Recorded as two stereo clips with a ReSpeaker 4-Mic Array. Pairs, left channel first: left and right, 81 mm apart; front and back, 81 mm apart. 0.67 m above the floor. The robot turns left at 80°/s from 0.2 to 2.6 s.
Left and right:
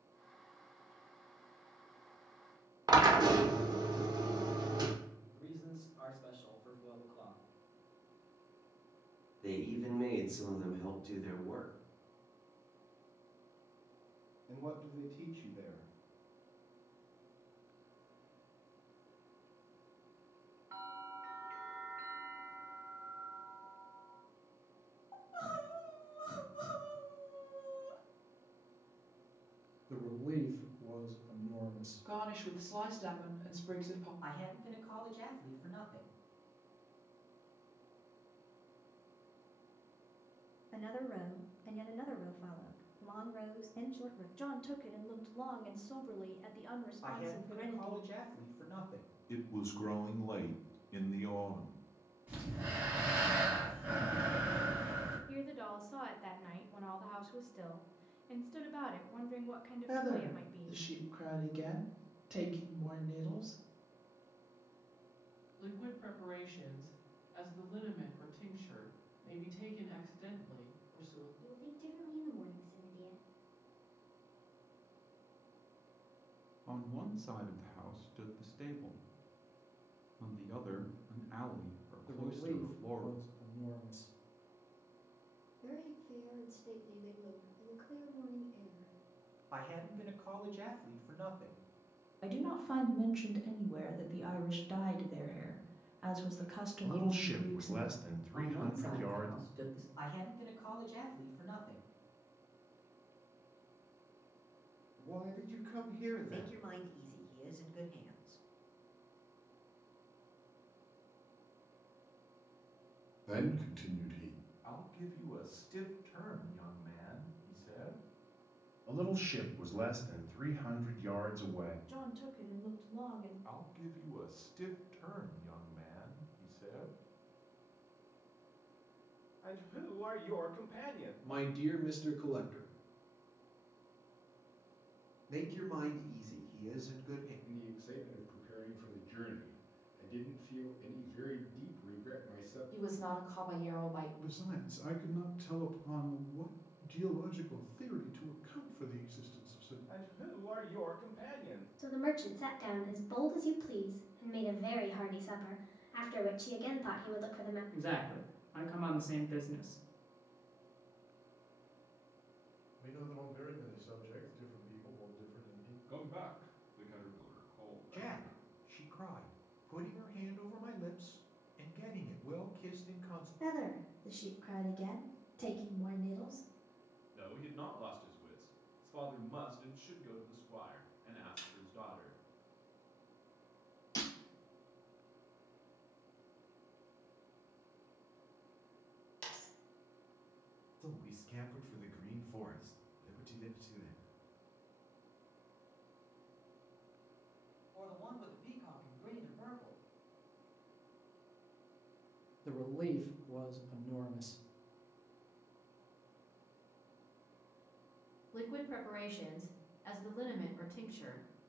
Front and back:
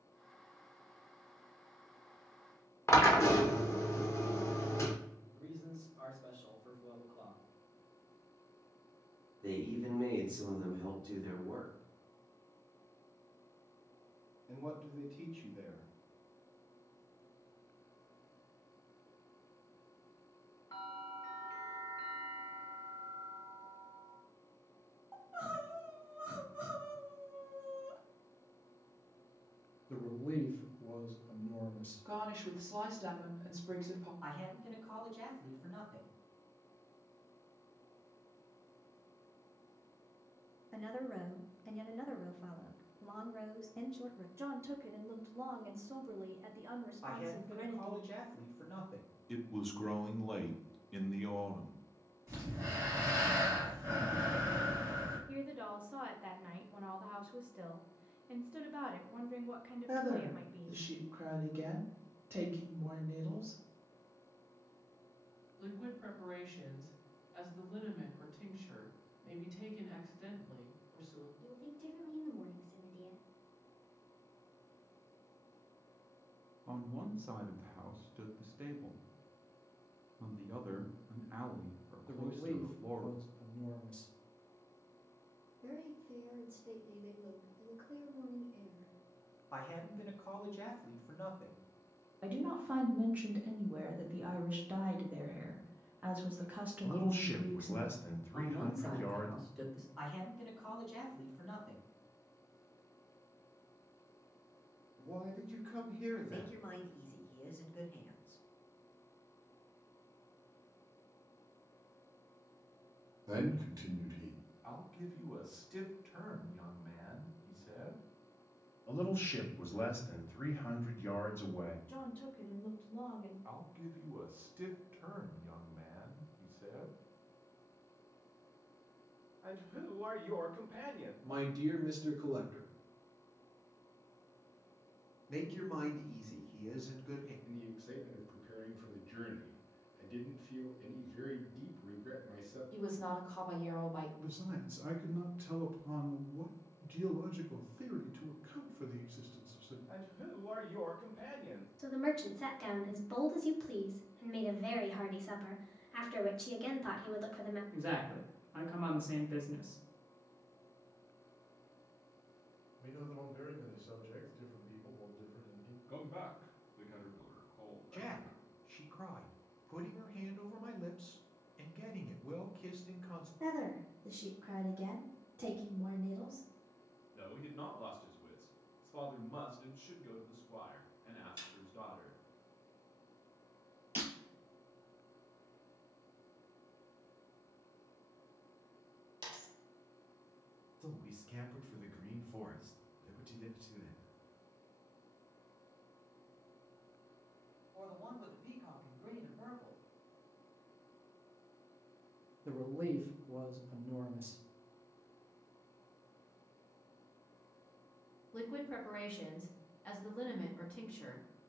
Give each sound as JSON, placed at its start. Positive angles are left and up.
{"t": 2.9, "sound": "a drill", "azimuth_deg": -55, "distance_m": 0.6}
{"t": 5.3, "sound": "a man speaking", "azimuth_deg": 160, "distance_m": 1.5}
{"t": 9.4, "sound": "a man speaking", "azimuth_deg": 170, "distance_m": 1.6}
{"t": 14.5, "sound": "a man speaking", "azimuth_deg": -95, "distance_m": 1.7}
{"t": 20.7, "sound": "a bell", "azimuth_deg": -30, "distance_m": 0.9}
{"t": 25.1, "sound": "crying", "azimuth_deg": 110, "distance_m": 0.7}
{"t": 29.9, "sound": "a man speaking", "azimuth_deg": -60, "distance_m": 0.8}
{"t": 32.0, "sound": "a woman speaking", "azimuth_deg": -150, "distance_m": 0.8}
{"t": 34.2, "sound": "a man speaking", "azimuth_deg": 90, "distance_m": 1.8}
{"t": 40.7, "sound": "a woman speaking", "azimuth_deg": 70, "distance_m": 0.5}
{"t": 44.4, "sound": "a woman speaking", "azimuth_deg": 165, "distance_m": 0.6}
{"t": 47.0, "sound": "a man speaking", "azimuth_deg": 70, "distance_m": 0.8}
{"t": 49.3, "sound": "a man speaking", "azimuth_deg": 85, "distance_m": 0.6}
{"t": 52.3, "sound": "breathing", "azimuth_deg": -150, "distance_m": 1.4}
{"t": 55.3, "sound": "a woman speaking", "azimuth_deg": 160, "distance_m": 0.5}
{"t": 59.9, "sound": "a woman speaking", "azimuth_deg": -160, "distance_m": 0.9}
{"t": 65.6, "sound": "a woman speaking", "azimuth_deg": 90, "distance_m": 1.7}
{"t": 71.4, "sound": "a woman speaking", "azimuth_deg": 90, "distance_m": 1.3}
{"t": 76.7, "sound": "a man speaking", "azimuth_deg": -165, "distance_m": 0.5}
{"t": 82.1, "sound": "a man speaking", "azimuth_deg": 65, "distance_m": 0.6}
{"t": 85.6, "sound": "a woman speaking", "azimuth_deg": 130, "distance_m": 1.3}
{"t": 89.5, "sound": "a man speaking", "azimuth_deg": -40, "distance_m": 0.8}
{"t": 92.2, "sound": "a woman speaking", "azimuth_deg": -165, "distance_m": 0.7}
{"t": 96.8, "sound": "a man speaking", "azimuth_deg": -20, "distance_m": 0.6}
{"t": 98.3, "sound": "a man speaking", "azimuth_deg": -100, "distance_m": 1.3}
{"t": 100.0, "sound": "a man speaking", "azimuth_deg": 90, "distance_m": 2.0}
{"t": 105.0, "sound": "a man speaking", "azimuth_deg": -120, "distance_m": 1.1}
{"t": 106.3, "sound": "a woman speaking", "azimuth_deg": 35, "distance_m": 0.6}
{"t": 113.3, "sound": "a man speaking", "azimuth_deg": 180, "distance_m": 0.9}
{"t": 114.6, "sound": "a man speaking", "azimuth_deg": 95, "distance_m": 1.8}
{"t": 118.9, "sound": "a man speaking", "azimuth_deg": -50, "distance_m": 0.8}
{"t": 121.9, "sound": "a woman speaking", "azimuth_deg": -20, "distance_m": 0.8}
{"t": 123.5, "sound": "a man speaking", "azimuth_deg": 165, "distance_m": 0.6}
{"t": 129.4, "sound": "a man speaking", "azimuth_deg": 135, "distance_m": 0.7}
{"t": 131.2, "sound": "a man speaking", "azimuth_deg": 175, "distance_m": 1.0}
{"t": 135.3, "sound": "a woman speaking", "azimuth_deg": -85, "distance_m": 0.8}
{"t": 137.4, "sound": "a man speaking", "azimuth_deg": 90, "distance_m": 1.9}
{"t": 142.7, "sound": "a woman speaking", "azimuth_deg": 60, "distance_m": 1.1}
{"t": 144.2, "sound": "a man speaking", "azimuth_deg": 145, "distance_m": 0.6}
{"t": 149.9, "sound": "a man speaking", "azimuth_deg": 90, "distance_m": 1.0}
{"t": 151.8, "sound": "a woman speaking", "azimuth_deg": 80, "distance_m": 1.0}
{"t": 157.7, "sound": "a woman speaking", "azimuth_deg": 140, "distance_m": 1.2}
{"t": 162.8, "sound": "a man speaking", "azimuth_deg": 50, "distance_m": 1.2}
{"t": 165.9, "sound": "a man speaking", "azimuth_deg": -55, "distance_m": 0.9}
{"t": 167.9, "sound": "a man speaking", "azimuth_deg": 65, "distance_m": 0.5}
{"t": 173.4, "sound": "a woman speaking", "azimuth_deg": 145, "distance_m": 0.9}
{"t": 177.2, "sound": "a man speaking", "azimuth_deg": -35, "distance_m": 0.7}
{"t": 181.4, "sound": "a snare drum", "azimuth_deg": 165, "distance_m": 1.8}
{"t": 183.9, "sound": "breaking glass", "azimuth_deg": 120, "distance_m": 1.0}
{"t": 189.2, "sound": "a dropped coin", "azimuth_deg": 165, "distance_m": 0.9}
{"t": 190.8, "sound": "a man speaking", "azimuth_deg": 125, "distance_m": 0.9}
{"t": 197.7, "sound": "a man speaking", "azimuth_deg": 140, "distance_m": 1.7}
{"t": 202.4, "sound": "a man speaking", "azimuth_deg": 180, "distance_m": 0.5}
{"t": 208.3, "sound": "a woman speaking", "azimuth_deg": 60, "distance_m": 0.8}